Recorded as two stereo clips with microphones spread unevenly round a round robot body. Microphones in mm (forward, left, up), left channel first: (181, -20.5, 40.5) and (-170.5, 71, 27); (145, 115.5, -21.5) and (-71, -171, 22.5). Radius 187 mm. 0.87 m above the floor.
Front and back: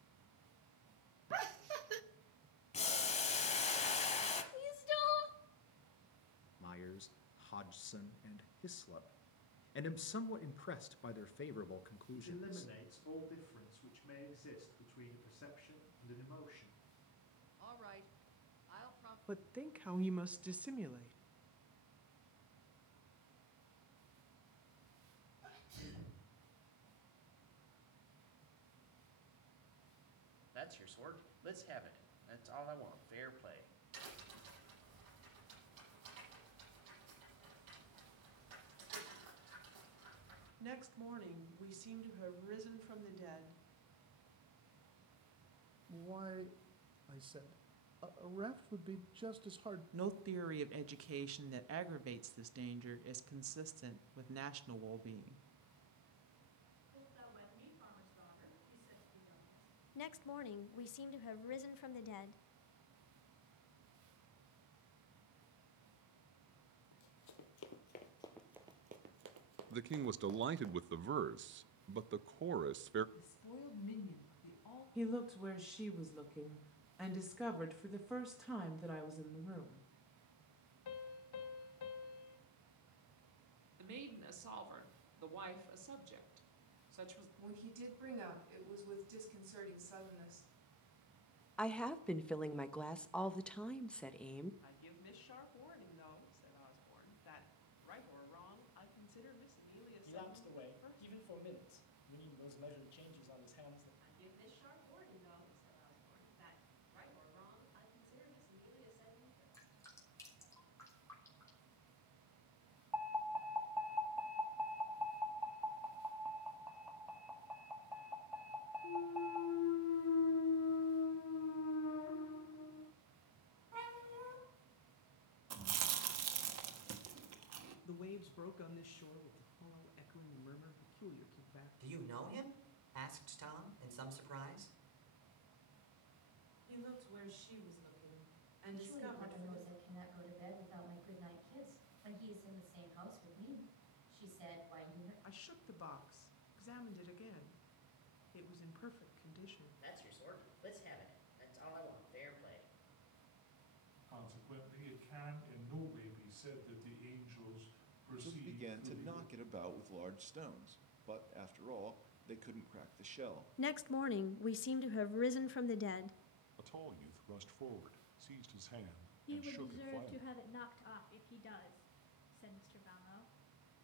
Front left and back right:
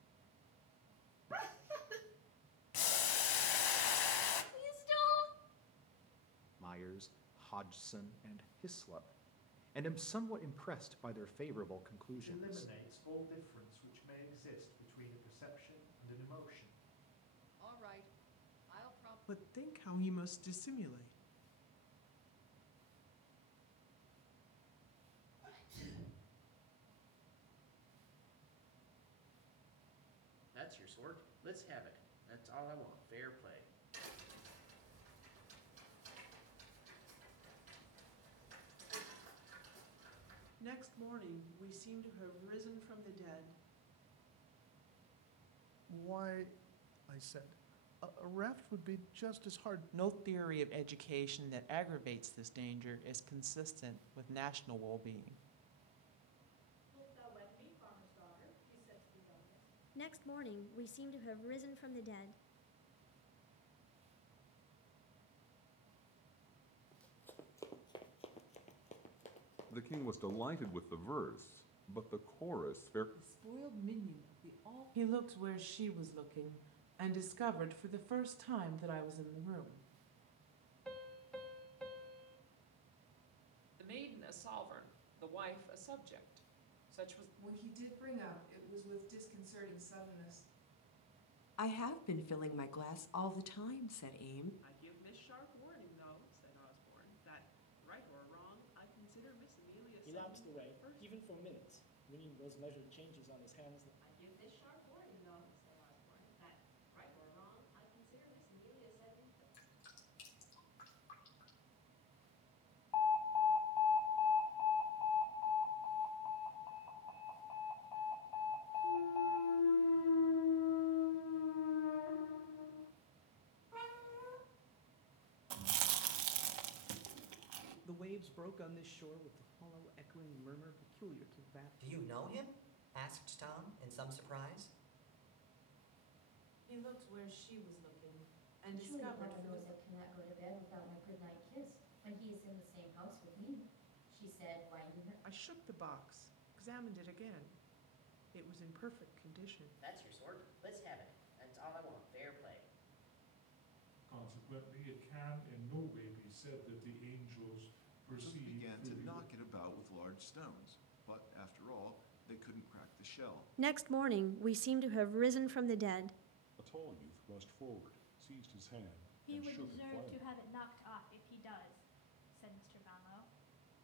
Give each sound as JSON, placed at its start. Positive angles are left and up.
{"t": 1.3, "sound": "laughter", "azimuth_deg": 145, "distance_m": 1.0}
{"t": 2.7, "sound": "boiling", "azimuth_deg": 55, "distance_m": 1.1}
{"t": 4.5, "sound": "crying", "azimuth_deg": 10, "distance_m": 0.9}
{"t": 6.6, "sound": "a man speaking", "azimuth_deg": -20, "distance_m": 0.8}
{"t": 12.2, "sound": "a man speaking", "azimuth_deg": 35, "distance_m": 2.0}
{"t": 17.6, "sound": "a woman speaking", "azimuth_deg": 180, "distance_m": 1.0}
{"t": 19.3, "sound": "a woman speaking", "azimuth_deg": 80, "distance_m": 0.7}
{"t": 25.4, "sound": "a sneeze", "azimuth_deg": -170, "distance_m": 6.0}
{"t": 30.5, "sound": "a man speaking", "azimuth_deg": 170, "distance_m": 1.8}
{"t": 33.9, "sound": "a crack", "azimuth_deg": 160, "distance_m": 8.0}
{"t": 40.6, "sound": "a woman speaking", "azimuth_deg": 175, "distance_m": 1.9}
{"t": 45.9, "sound": "a man speaking", "azimuth_deg": -125, "distance_m": 0.8}
{"t": 49.9, "sound": "a woman speaking", "azimuth_deg": -145, "distance_m": 0.8}
{"t": 56.9, "sound": "a woman speaking", "azimuth_deg": 155, "distance_m": 9.0}
{"t": 60.0, "sound": "a woman speaking", "azimuth_deg": 5, "distance_m": 0.6}
{"t": 66.9, "sound": "running footsteps", "azimuth_deg": -40, "distance_m": 1.4}
{"t": 69.7, "sound": "a man speaking", "azimuth_deg": 125, "distance_m": 0.5}
{"t": 73.2, "sound": "a woman speaking", "azimuth_deg": -50, "distance_m": 1.3}
{"t": 75.0, "sound": "a woman speaking", "azimuth_deg": -105, "distance_m": 1.2}
{"t": 80.8, "sound": "a piano", "azimuth_deg": -30, "distance_m": 1.5}
{"t": 83.8, "sound": "a woman speaking", "azimuth_deg": -155, "distance_m": 2.0}
{"t": 87.4, "sound": "a woman speaking", "azimuth_deg": 175, "distance_m": 6.0}
{"t": 91.6, "sound": "a woman speaking", "azimuth_deg": 75, "distance_m": 0.9}
{"t": 94.6, "sound": "a woman speaking", "azimuth_deg": 10, "distance_m": 2.0}
{"t": 100.0, "sound": "a man speaking", "azimuth_deg": -15, "distance_m": 2.5}
{"t": 104.0, "sound": "a woman speaking", "azimuth_deg": 150, "distance_m": 8.0}
{"t": 109.5, "sound": "dripping", "azimuth_deg": 70, "distance_m": 3.0}
{"t": 112.9, "sound": "an alarm", "azimuth_deg": 80, "distance_m": 2.0}
{"t": 118.8, "sound": "a clunk", "azimuth_deg": 30, "distance_m": 0.5}
{"t": 123.7, "sound": "a cat meowing", "azimuth_deg": 145, "distance_m": 5.0}
{"t": 125.5, "sound": "chewing", "azimuth_deg": -150, "distance_m": 1.4}
{"t": 127.8, "sound": "a man speaking", "azimuth_deg": -30, "distance_m": 1.0}
{"t": 131.8, "sound": "a man speaking", "azimuth_deg": -150, "distance_m": 2.5}
{"t": 136.7, "sound": "a woman speaking", "azimuth_deg": -165, "distance_m": 3.5}
{"t": 138.7, "sound": "a woman speaking", "azimuth_deg": -175, "distance_m": 7.0}
{"t": 145.2, "sound": "a woman speaking", "azimuth_deg": -70, "distance_m": 1.2}
{"t": 149.8, "sound": "a man speaking", "azimuth_deg": 50, "distance_m": 5.0}
{"t": 154.1, "sound": "a man speaking", "azimuth_deg": 170, "distance_m": 6.0}
{"t": 158.2, "sound": "a man speaking", "azimuth_deg": 95, "distance_m": 1.0}
{"t": 163.6, "sound": "a woman speaking", "azimuth_deg": -70, "distance_m": 0.5}
{"t": 166.6, "sound": "a man speaking", "azimuth_deg": 155, "distance_m": 1.0}
{"t": 169.3, "sound": "a woman speaking", "azimuth_deg": 45, "distance_m": 1.2}